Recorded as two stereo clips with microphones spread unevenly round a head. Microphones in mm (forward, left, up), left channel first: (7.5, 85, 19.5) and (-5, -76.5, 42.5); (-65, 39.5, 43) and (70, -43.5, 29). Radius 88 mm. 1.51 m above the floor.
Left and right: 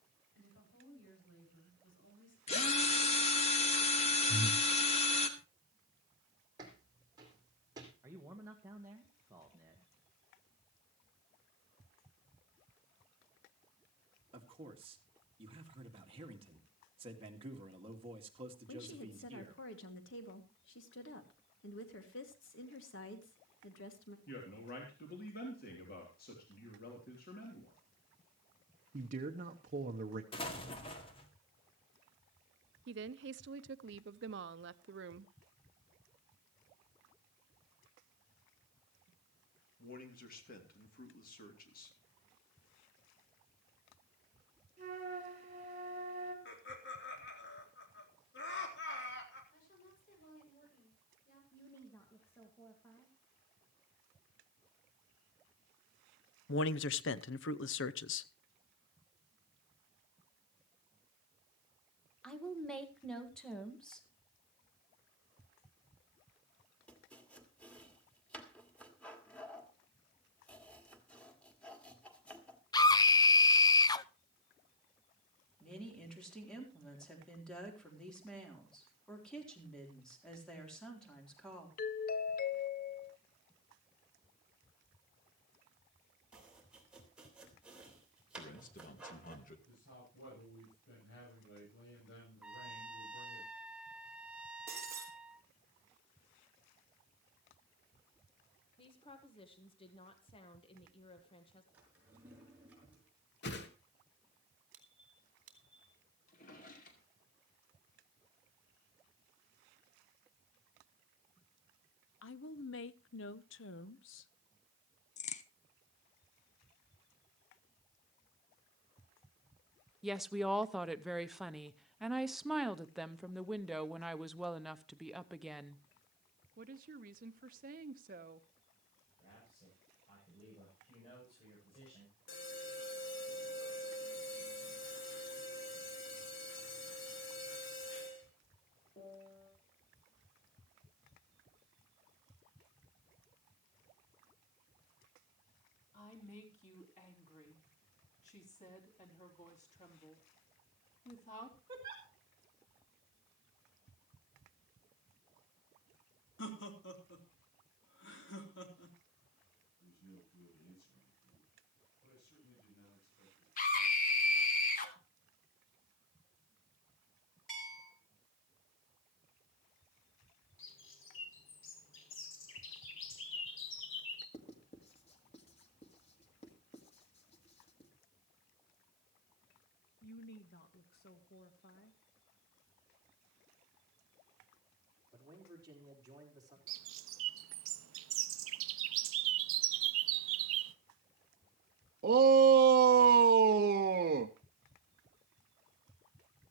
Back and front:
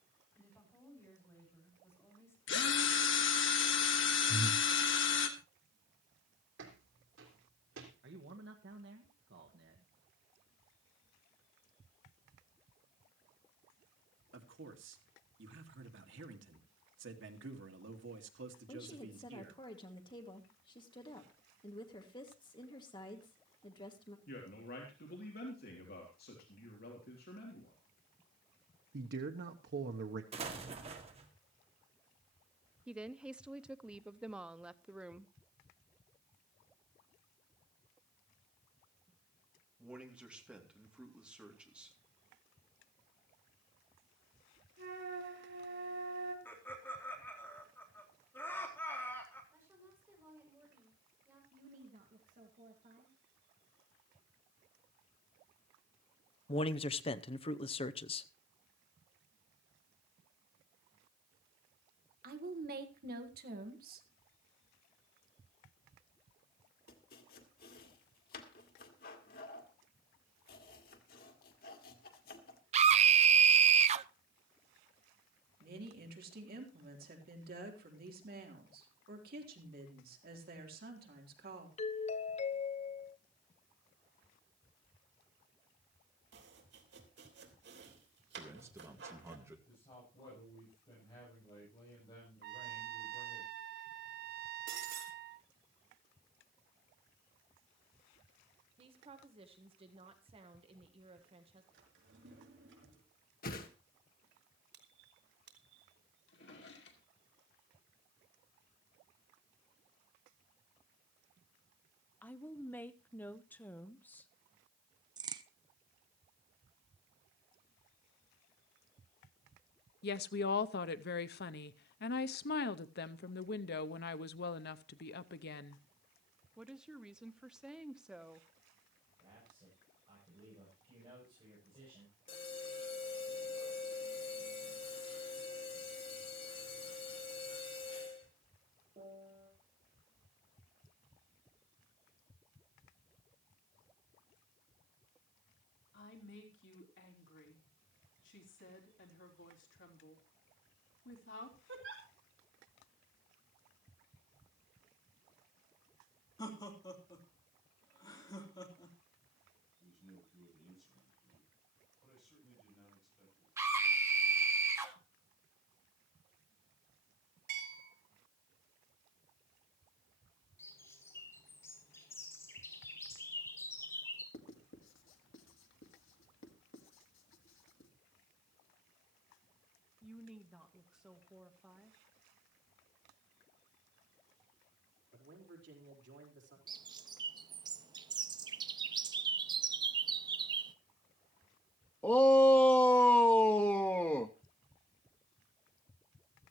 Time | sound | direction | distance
0.3 | a woman speaking | 75° left | 7 m
2.5 | a drill | 140° left | 1.6 m
4.3 | breathing | 45° left | 9.5 m
6.6 | footsteps | 35° right | 3 m
8.0 | a man speaking | 20° right | 1.5 m
14.3 | a man speaking | 35° right | 2 m
18.7 | a woman speaking | 85° left | 2.5 m
24.3 | a man speaking | 115° left | 3 m
28.9 | a man speaking | 50° right | 1.0 m
30.3 | an explosion | 25° left | 2 m
32.9 | a woman speaking | 115° right | 0.6 m
39.8 | a man speaking | 50° left | 3 m
44.8 | a flute | 45° right | 3.5 m
46.5 | laughter | 70° left | 4 m
49.5 | a woman speaking | 45° left | 7.5 m
51.5 | a woman speaking | 10° left | 2 m
56.5 | a man speaking | 90° left | 0.7 m
62.2 | a woman speaking | straight ahead | 1.9 m
66.9 | chopping | 175° left | 1.6 m
72.7 | a scream | 20° left | 0.6 m
75.6 | a woman speaking | straight ahead | 3.5 m
81.8 | a doorbell | 100° left | 0.6 m
86.3 | chopping | 10° right | 3.5 m
88.4 | a man speaking | 45° left | 2.0 m
89.7 | a man speaking | 85° left | 9 m
92.4 | a trumpet | 10° right | 0.7 m
94.7 | breaking glass | 20° right | 6.5 m
98.8 | a woman speaking | 25° left | 1.5 m
101.7 | a drawer | 15° right | 5.5 m
103.4 | a whoosh | 110° left | 1.6 m
104.7 | a squeak | 50° right | 2.5 m
106.3 | a drawer | 130° left | 2.5 m
112.2 | a woman speaking | 70° left | 0.7 m
115.2 | a crack | 35° left | 0.8 m
120.0 | a woman speaking | 175° left | 0.7 m
126.6 | a woman speaking | 120° right | 0.7 m
129.2 | a man speaking | 30° left | 8.5 m
132.3 | an alarm | 90° left | 4 m
139.0 | a piano | 25° left | 8.5 m
145.9 | a woman speaking | 135° left | 3.5 m
151.7 | a giggle | 30° right | 6 m
156.4 | laughter | 80° left | 4 m
159.8 | a man speaking | 55° left | 9.5 m
163.6 | a scream | 45° left | 2.5 m
167.5 | a bell | 5° right | 8 m
170.6 | a bird | 75° left | 4 m
174.3 | writing | 145° left | 2.0 m
180.0 | a woman speaking | 55° left | 1.9 m
185.1 | a man speaking | 25° right | 4 m
186.7 | a bird | 100° right | 0.5 m
192.0 | a shout | 130° right | 0.6 m